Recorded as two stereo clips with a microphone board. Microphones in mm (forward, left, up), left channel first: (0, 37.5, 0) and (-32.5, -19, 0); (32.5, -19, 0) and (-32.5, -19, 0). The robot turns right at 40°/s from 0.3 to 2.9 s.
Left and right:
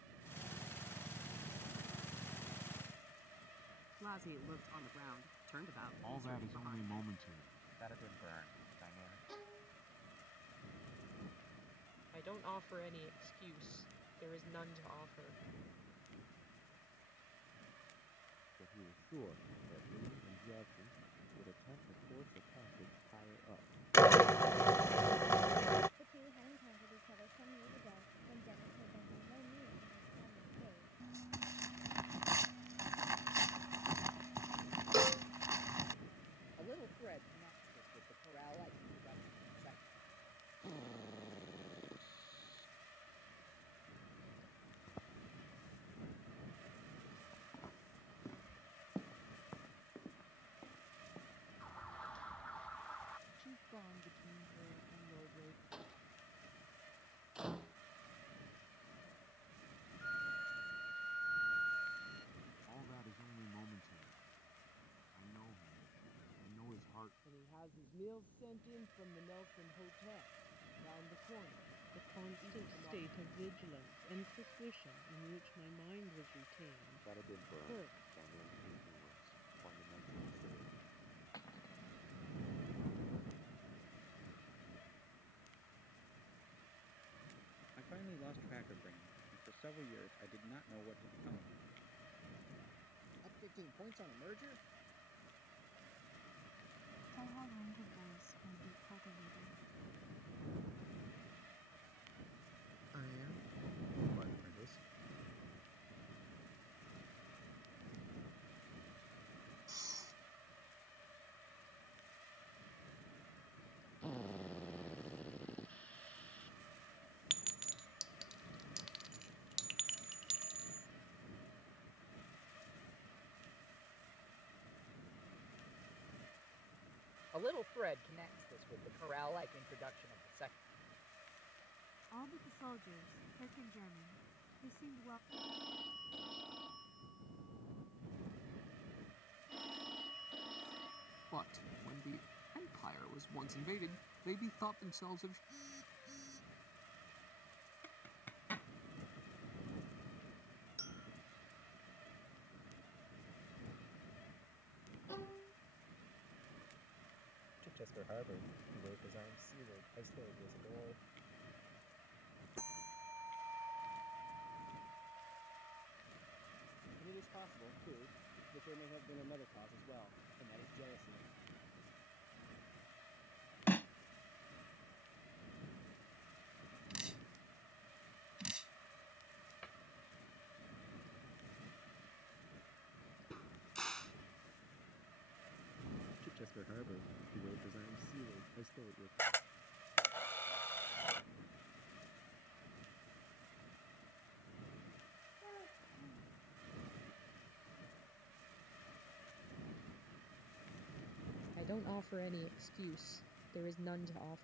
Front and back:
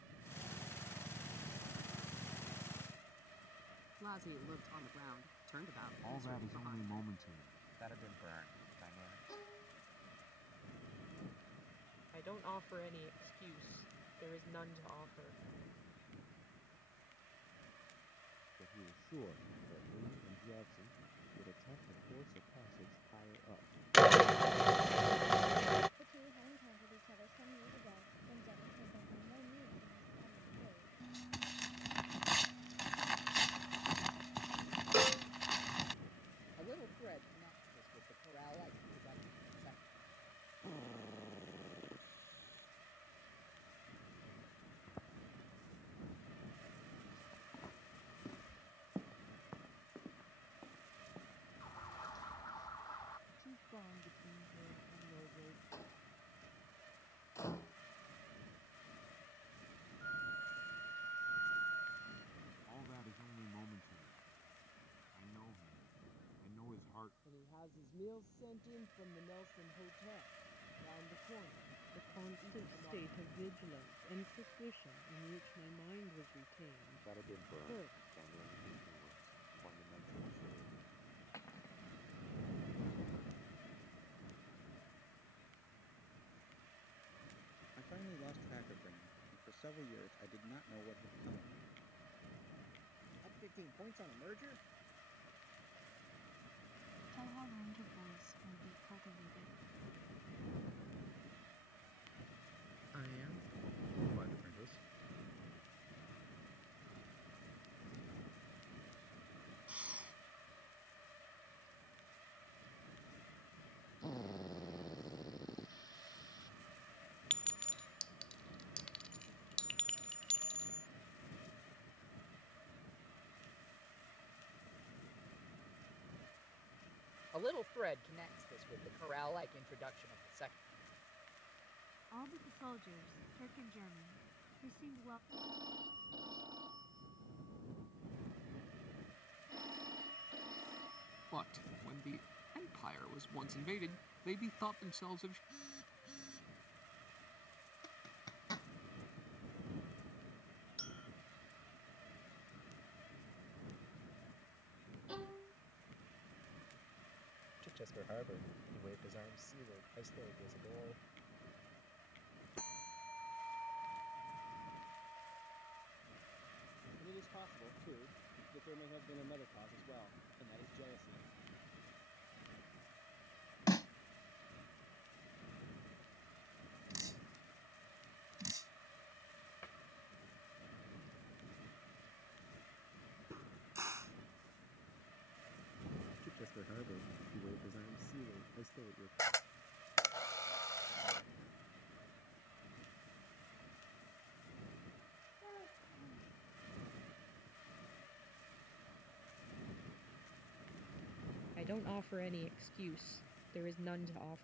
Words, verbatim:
Lassie looked on the ground, turned about. All that is only momentary. That had been burned. Dynamic. I don't offer any excuse. There is none to offer. But he was sure that Lee and Jackson would attempt to force a passage higher up. The two had encountered each other some years ago when Dennis had been on one knee in his family's grave. A little thread connects us with the corral-like introduction in the second. Chief bond between her and Lord Raven. All that is only momentary. I know him. I know his heart. And he has his meals sent in from the Nelson Hotel, round the corner. The constant state of vigilance and suspicion in which my mind was retained. That had been burned. Her. Dynamic influence. Fundamental soul. I finally lost track of Brainy, and for several years I did not know what had become of him. Up fifteen points on a merger? Tell how rank voice may be cultivated. I am. Inquired the princess. A little thread connects this with the corral-like introduction of the second. All but the soldiers, Kirk and German, who seemed well... But when the Empire was once invaded, they bethought themselves of... Chichester Harbor. He waved his arms seaward as though it was a goal. And it is possible, too, that there may have been another cause as well, and that is jealousy. Chichester Harbor. He waved his arms seaward as though it was... I don't offer any excuse. There is none to offer.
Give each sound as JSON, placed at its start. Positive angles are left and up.
{"t": 4.0, "sound": "a woman speaking", "azimuth_deg": -165}
{"t": 6.0, "sound": "a man speaking", "azimuth_deg": -10}
{"t": 7.8, "sound": "a man speaking", "azimuth_deg": 115}
{"t": 9.3, "sound": "a violin", "azimuth_deg": -30}
{"t": 12.1, "sound": "a woman speaking", "azimuth_deg": 5}
{"t": 18.6, "sound": "a man speaking", "azimuth_deg": 0}
{"t": 23.9, "sound": "a drill", "azimuth_deg": 90}
{"t": 26.0, "sound": "a woman speaking", "azimuth_deg": -175}
{"t": 31.0, "sound": "tearing paper", "azimuth_deg": -90}
{"t": 34.9, "sound": "a cowbell", "azimuth_deg": -135}
{"t": 36.6, "sound": "a woman speaking", "azimuth_deg": 20}
{"t": 40.6, "sound": "a drill", "azimuth_deg": 50}
{"t": 44.9, "sound": "footsteps", "azimuth_deg": 35}
{"t": 49.0, "sound": "footsteps", "azimuth_deg": 150}
{"t": 51.6, "sound": "an alarm", "azimuth_deg": -15}
{"t": 53.3, "sound": "a woman speaking", "azimuth_deg": -35}
{"t": 55.7, "sound": "a door slam", "azimuth_deg": -40}
{"t": 60.0, "sound": "a flute", "azimuth_deg": -20}
{"t": 62.7, "sound": "a man speaking", "azimuth_deg": 45}
{"t": 67.2, "sound": "a woman speaking", "azimuth_deg": -5}
{"t": 72.0, "sound": "a woman speaking", "azimuth_deg": -50}
{"t": 77.0, "sound": "a man speaking", "azimuth_deg": 40}
{"t": 81.3, "sound": "cutlery clinking", "azimuth_deg": 40}
{"t": 87.8, "sound": "a man speaking", "azimuth_deg": -5}
{"t": 93.2, "sound": "a man speaking", "azimuth_deg": -135}
{"t": 97.1, "sound": "a woman speaking", "azimuth_deg": 105}
{"t": 102.9, "sound": "a man speaking", "azimuth_deg": -110}
{"t": 109.7, "sound": "breathing", "azimuth_deg": -115}
{"t": 114.0, "sound": "a drill", "azimuth_deg": -10}
{"t": 117.3, "sound": "a clink", "azimuth_deg": -50}
{"t": 127.3, "sound": "a woman speaking", "azimuth_deg": -85}
{"t": 132.1, "sound": "a woman speaking", "azimuth_deg": 110}
{"t": 135.3, "sound": "a phone ringing", "azimuth_deg": 155}
{"t": 141.3, "sound": "a man speaking", "azimuth_deg": 80}
{"t": 145.5, "sound": "a phone buzzing", "azimuth_deg": -105}
{"t": 147.8, "sound": "a zipper", "azimuth_deg": 0}
{"t": 150.8, "sound": "a clink", "azimuth_deg": -75}
{"t": 155.1, "sound": "a violin", "azimuth_deg": 110}
{"t": 157.6, "sound": "a man speaking", "azimuth_deg": -90}
{"t": 162.6, "sound": "a bell", "azimuth_deg": -70}
{"t": 167.0, "sound": "a man speaking", "azimuth_deg": 20}
{"t": 173.7, "sound": "a snare drum", "azimuth_deg": 5}
{"t": 176.9, "sound": "dripping", "azimuth_deg": 165}
{"t": 179.6, "sound": "a cupboard door", "azimuth_deg": -5}
{"t": 183.3, "sound": "a crack", "azimuth_deg": 140}
{"t": 186.2, "sound": "a man speaking", "azimuth_deg": -50}
{"t": 189.2, "sound": "a camera shutter", "azimuth_deg": 15}
{"t": 195.4, "sound": "a child speaking", "azimuth_deg": 25}
{"t": 201.6, "sound": "a woman speaking", "azimuth_deg": 70}